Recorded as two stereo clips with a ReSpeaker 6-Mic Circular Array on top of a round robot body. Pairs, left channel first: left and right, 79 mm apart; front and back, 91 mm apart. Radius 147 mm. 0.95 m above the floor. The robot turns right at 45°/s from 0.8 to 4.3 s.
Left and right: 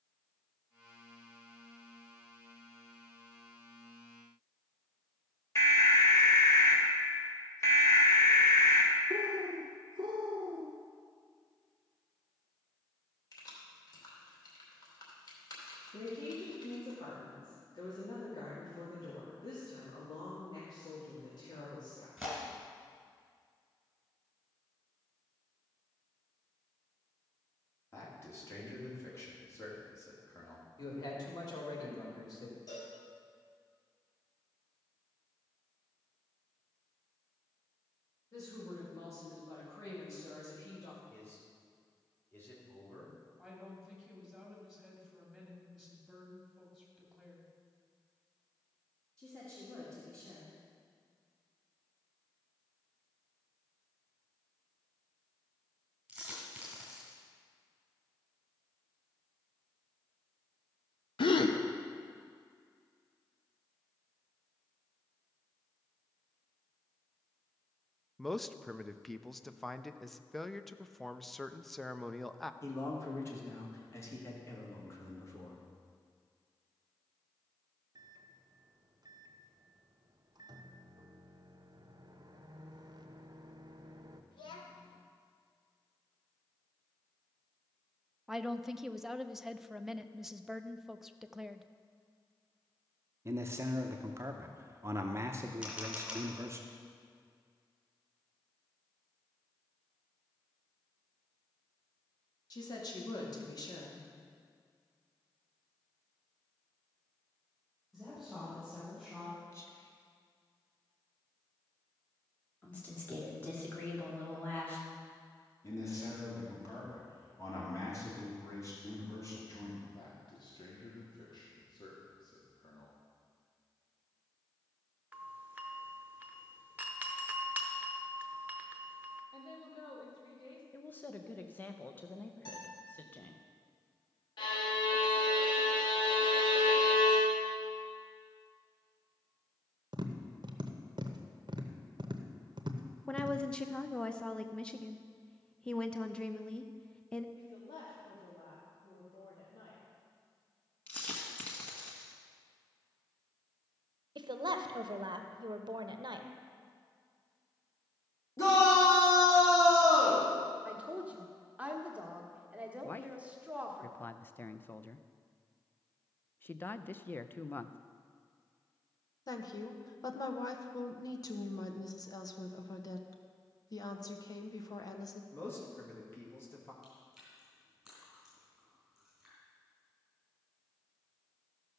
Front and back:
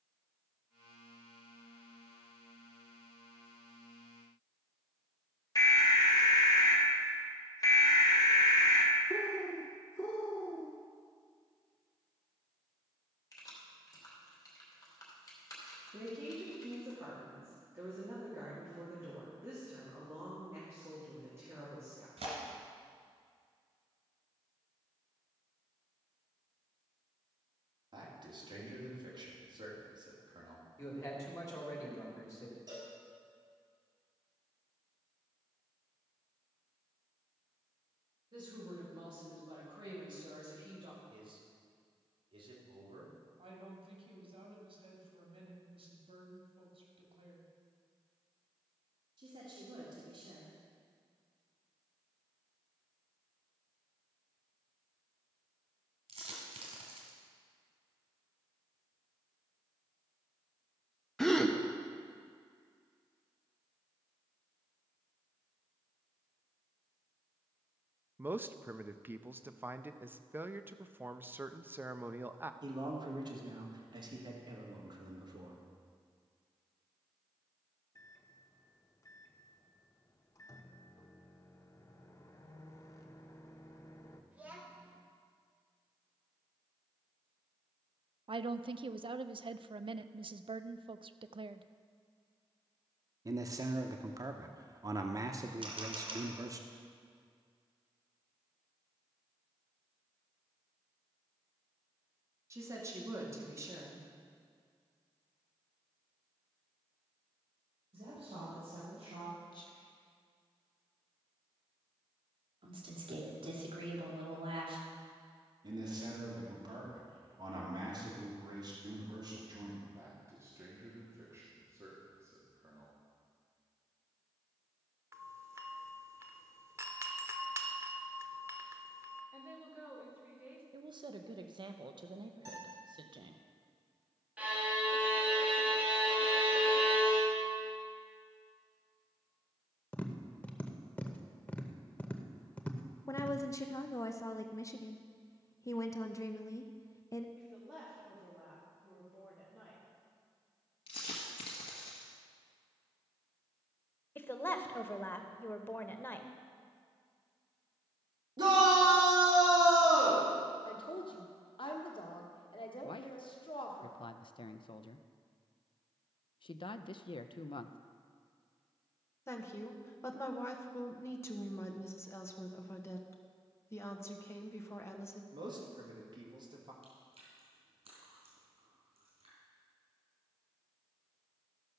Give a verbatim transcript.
When it came to the Queen's apartments, there was another guard before the door, this time a long-necked soldier with a terrible scowl. Back to Stranger Than Fiction, certainly, said the Colonel. You have had too much already, drunkard. Sit. This Hubert of Malsen is but a craven, sirs. If he doth... Is... is it over? I don't think he was out of his head for a minute, Missus Burton, folks declared. She said she would, to be sure. Most primitive peoples defined it as failure to perform certain ceremonial acts. He longed for riches now, as he had ever longed for them before. Yeah? I don't think he was out of his head for a minute, Missus Burton, folks declared. In the center of the compartment, on a massively braced universal... She said she would, to be sure. Zap saw the several strong... Constance gave a disagreeable little laugh. In the center of the compartment, on a massively braced universal joint... Back to Stranger Than Fiction, certainly, said the Colonel. And they will go in three days. It will set a good example to the neighborhood, said Jane. When I was in Chicago, I saw Lake Michigan, he went on dreamily. And if the left overlap, you were born at night. If the left overlap, you were born at night. Goal! I told you, I'm the dog, and I don't Wife, care a straw for... replied the staring soldier. She died this year, two months. Thank you, but my wife won't need to remind Missus Ellsworth of her death. The answer came before Alice had... Most primitive peoples define...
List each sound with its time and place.
5.5 s an alarm: 45° left, 2.5 m
9.1 s a bird: 65° right, 0.6 m
13.3 s keys jangling: 55° left, 2.5 m
15.9 s a woman speaking: 120° left, 2.5 m
22.2 s tearing paper: 175° left, 3 m
27.9 s a man speaking: 145° left, 3 m
30.8 s a man speaking: 60° left, 3 m
32.7 s a cowbell: 130° left, 3 m
38.3 s a woman speaking: 145° left, 5 m
41.1 s a man speaking: 155° left, 3 m
43.4 s a woman speaking: straight behind, 3 m
49.2 s a woman speaking: 170° left, 2 m
56.1 s a dropped coin: 170° right, 2 m
61.2 s a gasp: 85° left, 0.8 m
68.2 s a man speaking: 175° left, 0.7 m
72.6 s a man speaking: 145° left, 2 m
78.0 s a microwave: 55° right, 0.8 m
84.3 s a child speaking: 105° left, 2 m
88.3 s a woman speaking: 175° right, 0.5 m
93.2 s a man speaking: 140° right, 0.8 m
95.6 s a camera shutter: 170° right, 2.5 m
102.5 s a woman speaking: 120° left, 2 m
107.9 s a woman speaking: straight behind, 5 m
109.5 s whispering: 40° left, 2 m
112.6 s a woman speaking: 160° left, 3 m
115.6 s a man speaking: 140° left, 2.5 m
120.0 s a man speaking: 120° left, 1.8 m
125.1 s a doorbell: 140° right, 1.2 m
129.3 s a woman speaking: 110° left, 2.5 m
130.7 s a woman speaking: 155° left, 0.7 m
132.4 s a guitar: 120° left, 5 m
134.4 s a violin: 105° left, 2 m
139.9 s tapping: 75° right, 0.8 m
143.1 s a woman speaking: 20° left, 0.7 m
147.3 s a woman speaking: 95° left, 2.5 m
150.9 s a dropped coin: 20° left, 1.3 m
154.2 s a woman speaking: 70° right, 0.9 m
158.4 s a shout: 140° left, 3 m
160.7 s a woman speaking: 20° right, 1.4 m
162.8 s a man speaking: 25° left, 0.5 m
169.3 s a woman speaking: 60° left, 1.2 m
175.3 s a man speaking: 150° left, 2 m
176.8 s chewing: straight behind, 4 m